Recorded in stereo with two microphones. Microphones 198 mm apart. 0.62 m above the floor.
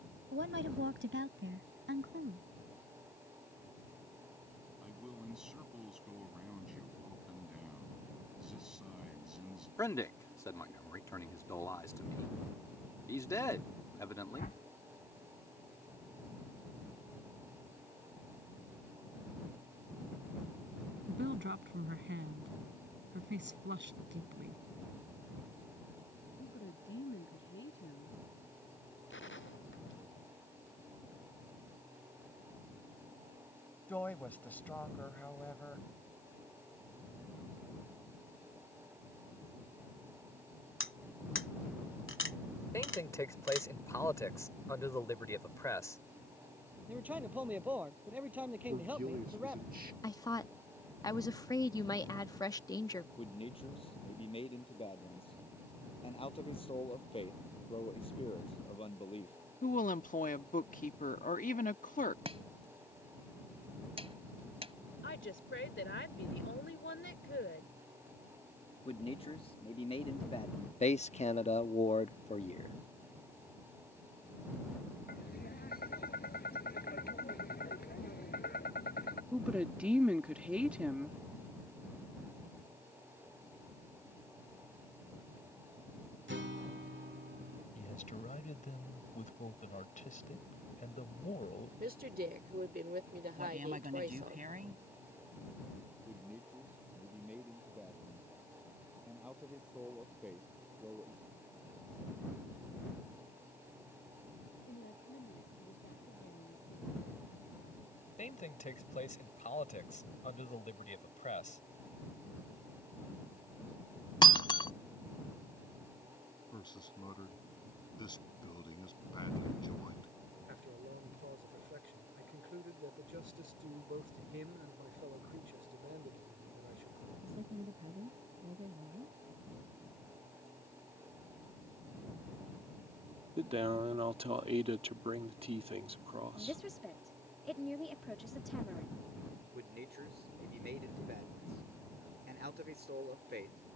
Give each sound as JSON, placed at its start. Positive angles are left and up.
{"t": 0.3, "sound": "a woman speaking", "side_deg": -70}
{"t": 4.8, "sound": "a man speaking", "side_deg": -5}
{"t": 9.8, "sound": "a man speaking", "side_deg": 15}
{"t": 14.3, "sound": "a whoosh", "side_deg": 40}
{"t": 21.1, "sound": "a woman speaking", "side_deg": -60}
{"t": 26.4, "sound": "a woman speaking", "side_deg": 65}
{"t": 29.1, "sound": "a gunshot", "side_deg": 65}
{"t": 33.9, "sound": "a woman speaking", "side_deg": 10}
{"t": 40.8, "sound": "cutlery clinking", "side_deg": 75}
{"t": 42.7, "sound": "a man speaking", "side_deg": 15}
{"t": 46.9, "sound": "a man speaking", "side_deg": -10}
{"t": 48.7, "sound": "a man speaking", "side_deg": -45}
{"t": 50.0, "sound": "a woman speaking", "side_deg": 20}
{"t": 53.2, "sound": "a man speaking", "side_deg": 25}
{"t": 59.6, "sound": "a woman speaking", "side_deg": 40}
{"t": 62.2, "sound": "chopping", "side_deg": -30}
{"t": 65.0, "sound": "a woman speaking", "side_deg": 65}
{"t": 68.8, "sound": "a man speaking", "side_deg": 25}
{"t": 70.8, "sound": "a man speaking", "side_deg": 35}
{"t": 75.1, "sound": "tapping", "side_deg": 50}
{"t": 79.3, "sound": "a woman speaking", "side_deg": -5}
{"t": 86.3, "sound": "a guitar", "side_deg": -65}
{"t": 87.8, "sound": "a man speaking", "side_deg": 40}
{"t": 91.8, "sound": "a woman speaking", "side_deg": -45}
{"t": 93.4, "sound": "a woman speaking", "side_deg": -40}
{"t": 96.0, "sound": "a man speaking", "side_deg": -5}
{"t": 104.7, "sound": "a woman speaking", "side_deg": 60}
{"t": 108.2, "sound": "a man speaking", "side_deg": 35}
{"t": 114.2, "sound": "breaking glass", "side_deg": 20}
{"t": 116.5, "sound": "a man speaking", "side_deg": 20}
{"t": 120.5, "sound": "a man speaking", "side_deg": -65}
{"t": 127.2, "sound": "a woman speaking", "side_deg": -30}
{"t": 133.4, "sound": "a man speaking", "side_deg": -25}
{"t": 136.3, "sound": "a woman speaking", "side_deg": 0}
{"t": 139.5, "sound": "a man speaking", "side_deg": -50}